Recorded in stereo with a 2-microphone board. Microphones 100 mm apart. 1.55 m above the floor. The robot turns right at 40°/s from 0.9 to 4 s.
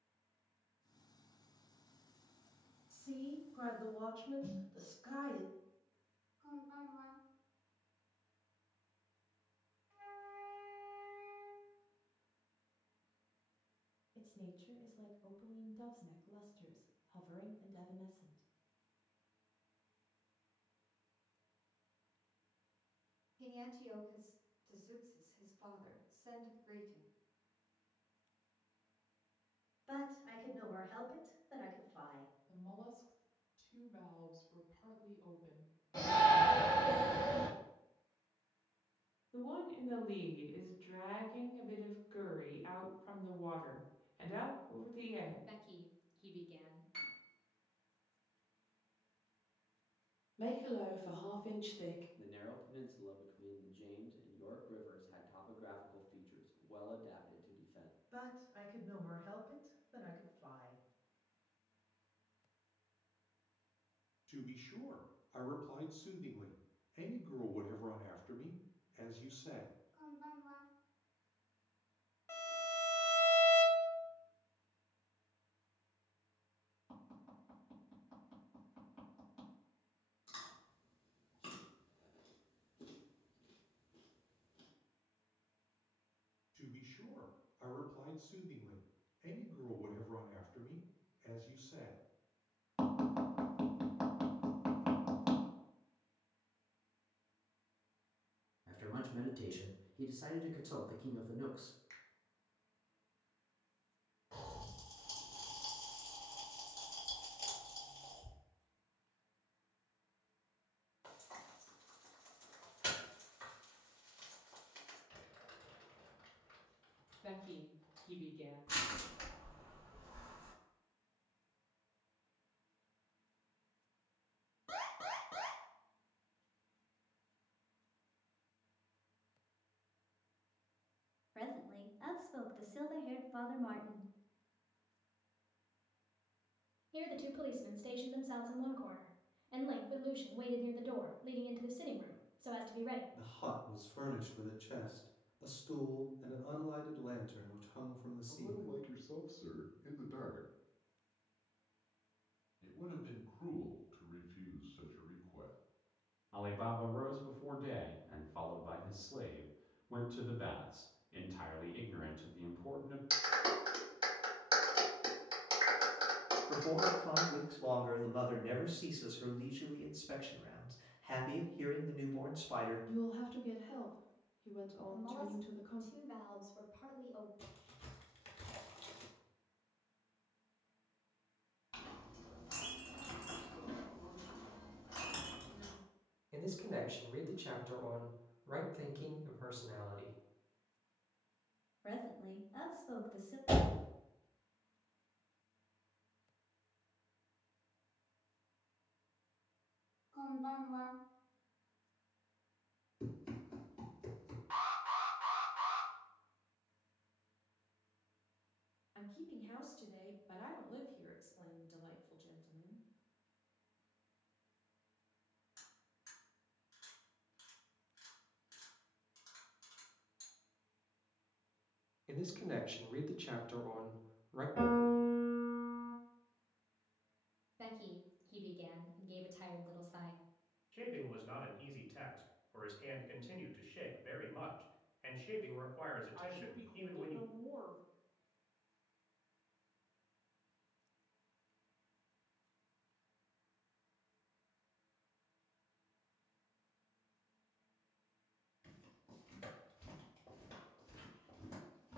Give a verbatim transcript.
See, cried the watchman, the sky is Come, everyone. Its nature is like opaline dove's neck lustres, hovering and evanescent. King Antiochus to Zeuxis his father sendeth greeting. But I could no more help it than I could fly. The mollusk's two valves were partly open. The one in the lead is dragging a bit of gurry out from the water and up over the edge. Becky, he began. Make a loaf a half inch thick. The narrow peninsula between the James and York rivers had topographical features well adapted to defense. But I could no more help it than I could fly. To be sure, I replied soothingly. Any girl would have run after me, as you say. Come, everyone. To be sure, I replied soothingly. Any girl would have run after me, as you say. After much meditation, he decided to consult the king of the Knooks. Becky, he began. Presently, up spoke the silver-haired Father Martin. Here the two policemen stationed themselves in one corner, and Link with Lucian waited near the door leading into the sitting room, so as to be ready. The hut was furnished with a chest, a stool, and an unlighted lantern which hung from the ceiling. A little like yourself, sir, in the dark. It would have been cruel to refuse such a request. Ali Baba rose before day, and followed by his slave, went to the baths, entirely ignorant of the important of For four and five weeks longer the mother never ceases her leisurely inspection rounds, happy at hearing the newborn spider. You'll have to get help, he went on, turning to the con- two valves were partly open. In this connection, read the chapter on right thinking and personality. Presently, up spoke the sil- Come, everyone. I'm keeping house today, but I don't live here, explained the delightful gentleman. In this connection, read the chapter on right. Becky, he began, and gave a tired little sigh. Shaving was not an easy task, for his hand continued to shake very much, and shaving requires attention even when you no more.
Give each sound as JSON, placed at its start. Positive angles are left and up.
{"t": 2.9, "sound": "a woman speaking", "azimuth_deg": 95, "distance_m": 1.7}
{"t": 4.4, "sound": "a snare drum", "side_deg": -25, "distance_m": 1.3}
{"t": 6.4, "sound": "a woman speaking", "side_deg": -10, "distance_m": 1.7}
{"t": 9.9, "sound": "a flute", "side_deg": -15, "distance_m": 0.8}
{"t": 14.2, "sound": "a woman speaking", "side_deg": 55, "distance_m": 1.1}
{"t": 23.4, "sound": "a woman speaking", "side_deg": -40, "distance_m": 0.9}
{"t": 29.9, "sound": "a woman speaking", "side_deg": -5, "distance_m": 1.4}
{"t": 32.5, "sound": "a woman speaking", "side_deg": 15, "distance_m": 2.0}
{"t": 35.9, "sound": "a shout", "side_deg": 35, "distance_m": 0.9}
{"t": 39.3, "sound": "a woman speaking", "side_deg": 70, "distance_m": 1.0}
{"t": 45.5, "sound": "a woman speaking", "side_deg": -5, "distance_m": 0.7}
{"t": 46.9, "sound": "a piano", "side_deg": 5, "distance_m": 1.2}
{"t": 50.4, "sound": "a woman speaking", "side_deg": 80, "distance_m": 0.8}
{"t": 52.2, "sound": "a man speaking", "side_deg": 65, "distance_m": 0.6}
{"t": 58.1, "sound": "a woman speaking", "side_deg": -15, "distance_m": 1.6}
{"t": 64.3, "sound": "a man speaking", "side_deg": 90, "distance_m": 0.6}
{"t": 69.9, "sound": "a woman speaking", "side_deg": -15, "distance_m": 1.3}
{"t": 72.3, "sound": "a violin", "side_deg": 25, "distance_m": 0.5}
{"t": 76.9, "sound": "tapping", "side_deg": 0, "distance_m": 1.8}
{"t": 80.3, "sound": "chewing", "side_deg": 65, "distance_m": 0.8}
{"t": 86.5, "sound": "a man speaking", "side_deg": 30, "distance_m": 1.7}
{"t": 92.8, "sound": "tapping", "side_deg": -5, "distance_m": 0.7}
{"t": 98.7, "sound": "a man speaking", "side_deg": -40, "distance_m": 0.6}
{"t": 101.9, "sound": "a finger snap", "side_deg": 30, "distance_m": 0.6}
{"t": 104.3, "sound": "a pop", "side_deg": 30, "distance_m": 1.1}
{"t": 111.0, "sound": "frying", "side_deg": -15, "distance_m": 1.6}
{"t": 115.1, "sound": "crumpling", "side_deg": 15, "distance_m": 1.9}
{"t": 117.2, "sound": "a woman speaking", "side_deg": -5, "distance_m": 1.9}
{"t": 118.7, "sound": "crushing", "side_deg": 30, "distance_m": 1.7}
{"t": 124.7, "sound": "an alarm", "side_deg": 25, "distance_m": 0.8}
{"t": 131.3, "sound": "a woman speaking", "side_deg": 0, "distance_m": 0.6}
{"t": 136.9, "sound": "a woman speaking", "side_deg": -55, "distance_m": 0.6}
{"t": 143.1, "sound": "a man speaking", "side_deg": 70, "distance_m": 0.8}
{"t": 148.3, "sound": "a man speaking", "side_deg": 30, "distance_m": 0.8}
{"t": 152.6, "sound": "a man speaking", "side_deg": 70, "distance_m": 1.1}
{"t": 156.3, "sound": "a man speaking", "side_deg": -15, "distance_m": 1.7}
{"t": 163.1, "sound": "a clap", "side_deg": -55, "distance_m": 0.8}
{"t": 166.5, "sound": "a man speaking", "side_deg": 0, "distance_m": 1.8}
{"t": 172.9, "sound": "a woman speaking", "side_deg": 75, "distance_m": 0.7}
{"t": 174.9, "sound": "a woman speaking", "side_deg": 20, "distance_m": 1.3}
{"t": 177.4, "sound": "a crack", "side_deg": 80, "distance_m": 0.7}
{"t": 181.7, "sound": "a clink", "side_deg": 50, "distance_m": 1.2}
{"t": 186.3, "sound": "a man speaking", "side_deg": -25, "distance_m": 1.0}
{"t": 191.8, "sound": "a woman speaking", "side_deg": 30, "distance_m": 1.3}
{"t": 193.5, "sound": "a door slam", "side_deg": 20, "distance_m": 1.7}
{"t": 200.1, "sound": "a woman speaking", "side_deg": 65, "distance_m": 1.2}
{"t": 203.0, "sound": "running footsteps", "side_deg": 15, "distance_m": 1.7}
{"t": 204.5, "sound": "an alarm", "side_deg": -20, "distance_m": 0.7}
{"t": 208.9, "sound": "a woman speaking", "side_deg": 80, "distance_m": 0.9}
{"t": 215.6, "sound": "cutlery clinking", "side_deg": 35, "distance_m": 1.2}
{"t": 222.1, "sound": "a man speaking", "side_deg": -10, "distance_m": 0.6}
{"t": 224.6, "sound": "a piano", "side_deg": 20, "distance_m": 1.6}
{"t": 227.6, "sound": "a woman speaking", "side_deg": -25, "distance_m": 0.6}
{"t": 230.7, "sound": "a man speaking", "side_deg": 5, "distance_m": 1.0}
{"t": 236.2, "sound": "a woman speaking", "side_deg": -45, "distance_m": 0.6}
{"t": 248.6, "sound": "footsteps", "side_deg": 15, "distance_m": 1.6}